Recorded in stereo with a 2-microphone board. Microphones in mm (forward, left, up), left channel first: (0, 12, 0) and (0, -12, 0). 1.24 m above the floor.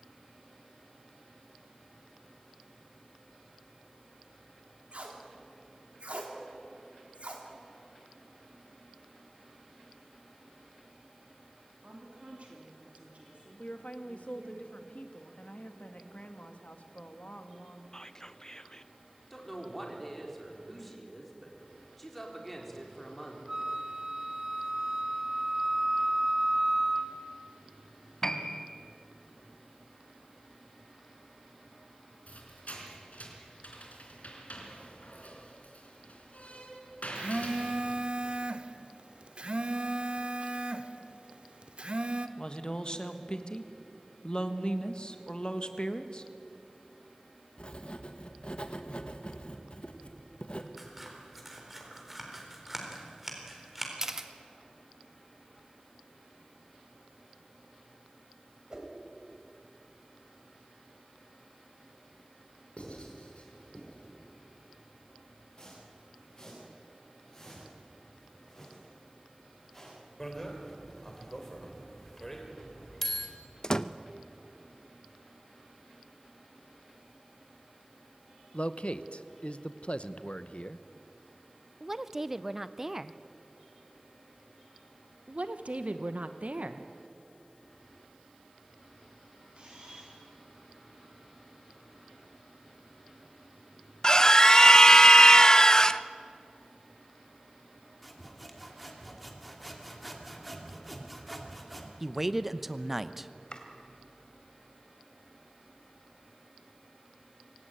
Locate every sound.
4.9 s tape being pulled: 55° right (ahead or behind), 3.5 m
11.8 s a woman speaking: 60° right (ahead or behind), 3 m
13.6 s a woman speaking: 65° left (ahead or behind), 2.0 m
17.9 s whispering: 20° left (ahead or behind), 0.8 m
19.3 s a woman speaking: 10° left (ahead or behind), 4 m
23.5 s a flute: 20° right (ahead or behind), 1.8 m
28.2 s a piano: 20° left (ahead or behind), 1.3 m
32.3 s a squeak: 75° left (ahead or behind), 3.5 m
37.1 s a phone buzzing: 45° right (ahead or behind), 1.0 m
42.4 s a woman speaking: 40° left (ahead or behind), 1.5 m
47.6 s writing: 40° left (ahead or behind), 1.5 m
50.8 s scissors: 10° right (ahead or behind), 4 m
54.0 s a camera shutter: 25° right (ahead or behind), 1.4 m
58.7 s a whoosh: 35° right (ahead or behind), 4 m
62.8 s writing: 50° left (ahead or behind), 7.5 m
65.6 s footsteps: 35° left (ahead or behind), 10 m; by 70.0 s 10° left (ahead or behind), 11.5 m
70.2 s a bicycle bell: 20° left (ahead or behind), 3.5 m
73.6 s a door slam: 35° left (ahead or behind), 0.7 m
78.5 s a man speaking: 55° left (ahead or behind), 0.9 m
81.8 s a woman speaking: 15° right (ahead or behind), 0.7 m
85.3 s a woman speaking: 65° right (ahead or behind), 1.0 m
89.5 s a camera shutter: 40° right (ahead or behind), 8 m
94.0 s a scream: 30° left (ahead or behind), 0.8 m
98.0 s sawing: centre (ahead or behind), 2.5 m
102.0 s a man speaking: 5° right (ahead or behind), 0.8 m
103.5 s chopping: 40° left (ahead or behind), 2.5 m